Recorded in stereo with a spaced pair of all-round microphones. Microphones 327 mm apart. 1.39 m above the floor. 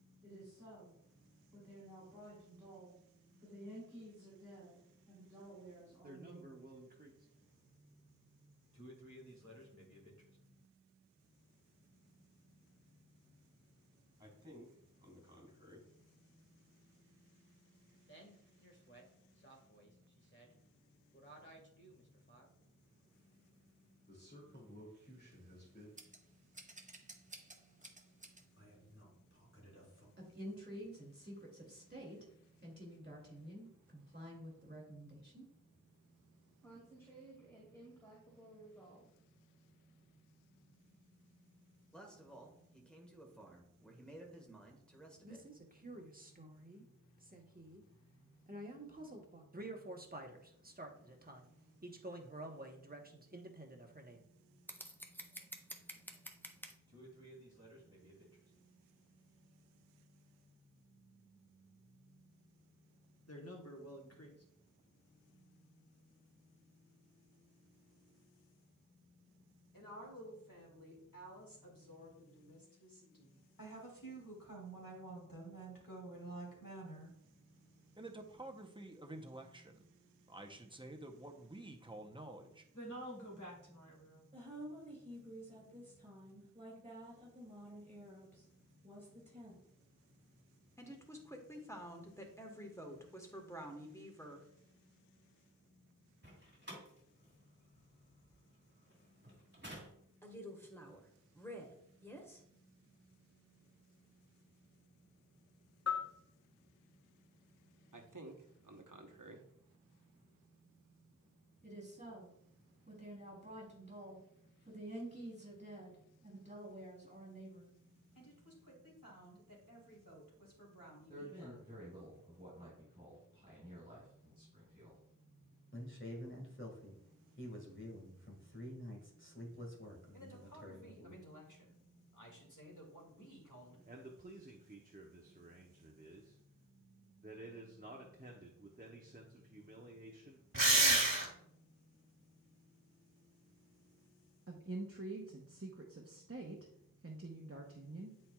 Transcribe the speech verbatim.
It is so, but they are now bright and dull, for the Yankees are dead, and the Delawares are. Their number will increase. Two or three of these letters may be of interest. I think, on the contrary. Then, in her sweet, soft voice, she said, "What ought I to do, Mister Fogg?" The circumlocution has been... I have not pocketed a phone. Of intrigues and secrets of state, continued D'Artagnan, complying with the recommendation. Concentrated and implacable resolve. Last of all, he came to a farm, where he made up his mind to rest a bit. This is a curious story, said he, and I am puzzled why. Three or four spiders started at a time, each going her own way in directions independent of her name. Two or three of these letters may be of interest. Their number will increase. In our little family, Alice absorbed in domesticity. I have a few who come when I want them and go in like manner. In the topography of intellection, I should say that what we call knowledge. Then I'll go back to my room. The home of the Hebrews at this time, like that of the modern Arabs, was the tent. And it was quickly found that every vote was for Brownie Beaver. A little flower. Red, yes? I think, on the contrary. It is so, but they are now bright and dull, for the Yankees are dead, and the Delawares are a neighbor. And it was quickly found that every vote was for Brownie Beaver. There had been very little of what might be called pioneer life in Springfield. Unshaven and filthy, he was reeling from three nights' sleepless work on the military. In the topography of intellection, I should say that what we call... And the pleasing feature of this arrangement is that it is not attended with any sense of humiliation. Of intrigues and secrets of state, continued D'Artagnan,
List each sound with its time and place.
0.2 s a woman speaking: 10° right (ahead or behind), 3 m
6.0 s a man speaking: 30° right (ahead or behind), 1.4 m
8.7 s a man speaking: 55° left (ahead or behind), 1.9 m
14.2 s a man speaking: 15° right (ahead or behind), 3.5 m
18.1 s a man speaking: 35° left (ahead or behind), 1.7 m
24.1 s a man speaking: 30° left (ahead or behind), 2.5 m
26.0 s scissors: 25° right (ahead or behind), 0.7 m
28.6 s a man speaking: 40° left (ahead or behind), 3.5 m
30.2 s a woman speaking: 30° right (ahead or behind), 2.5 m
36.6 s a woman speaking: 5° left (ahead or behind), 2 m
41.9 s a man speaking: 5° left (ahead or behind), 1.5 m
45.2 s a woman speaking: 25° right (ahead or behind), 1.2 m
49.5 s a man speaking: 25° right (ahead or behind), 0.9 m
54.7 s scissors: 5° left (ahead or behind), 0.5 m
56.9 s a man speaking: 15° right (ahead or behind), 1.9 m
63.3 s a man speaking: 50° left (ahead or behind), 1.1 m
69.7 s a woman speaking: 85° left, 2 m
73.6 s a woman speaking: 80° left, 2.5 m
78.0 s a man speaking: 15° right (ahead or behind), 0.7 m
82.7 s a woman speaking: 65° left (ahead or behind), 2.5 m
84.3 s a woman speaking: 20° right (ahead or behind), 4 m
90.8 s a woman speaking: 10° left (ahead or behind), 1.2 m
96.2 s a door slam: 35° right (ahead or behind), 2 m
100.2 s a woman speaking: 10° left (ahead or behind), 1.3 m
105.9 s a bell: 55° left (ahead or behind), 0.9 m
107.9 s a man speaking: 70° right (ahead or behind), 1.0 m
111.6 s a woman speaking: 20° right (ahead or behind), 3 m
118.2 s a woman speaking: 90° left, 2.5 m
121.1 s a man speaking: 15° right (ahead or behind), 4 m
125.7 s a man speaking: 35° left (ahead or behind), 1.8 m
130.1 s a man speaking: 65° left (ahead or behind), 1.9 m
133.9 s a man speaking: 25° right (ahead or behind), 0.7 m
140.5 s a drill: 40° right (ahead or behind), 1.9 m
144.5 s a woman speaking: 45° right (ahead or behind), 0.8 m